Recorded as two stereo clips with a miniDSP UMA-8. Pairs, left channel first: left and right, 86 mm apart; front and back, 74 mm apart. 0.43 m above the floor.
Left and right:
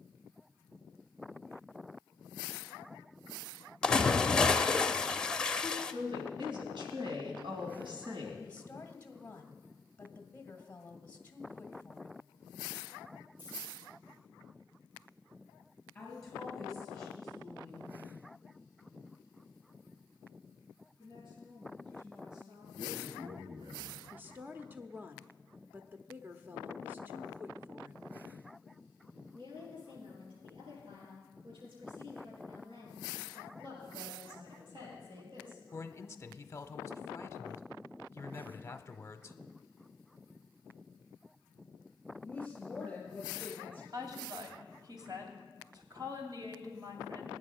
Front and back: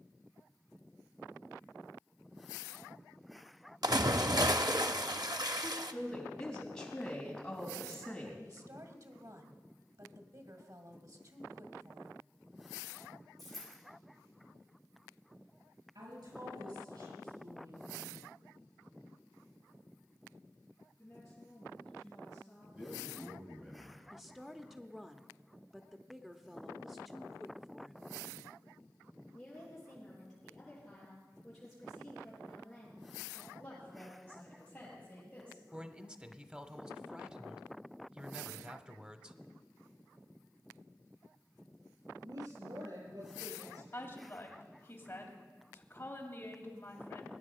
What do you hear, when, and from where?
3.8 s a splash: 170° left, 0.7 m
5.6 s a woman speaking: 80° right, 3.5 m
8.4 s a woman speaking: 160° left, 1.9 m
13.4 s a dropped coin: 90° right, 6 m
15.9 s a woman speaking: 175° left, 8 m
21.0 s a woman speaking: 85° right, 8.5 m
22.7 s a man speaking: 105° right, 7 m
24.1 s a woman speaking: 95° right, 0.8 m
29.3 s a woman speaking: 90° right, 8.5 m
33.6 s a woman speaking: 70° right, 9 m
35.7 s a man speaking: 115° left, 0.9 m
42.2 s a woman speaking: 160° left, 8.5 m
43.9 s a woman speaking: 60° right, 2.5 m